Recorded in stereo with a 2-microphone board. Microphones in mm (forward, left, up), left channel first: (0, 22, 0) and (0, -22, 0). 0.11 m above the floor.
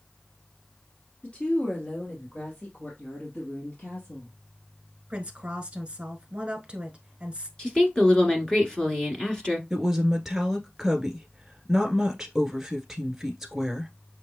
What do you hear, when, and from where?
1.2 s a woman speaking: 30° left (ahead or behind), 1.7 m; by 4.3 s 40° left (ahead or behind), 2.5 m
5.1 s a woman speaking: 25° right (ahead or behind), 1.1 m
7.6 s a woman speaking: 20° left (ahead or behind), 1.4 m
9.7 s a woman speaking: 5° right (ahead or behind), 1.5 m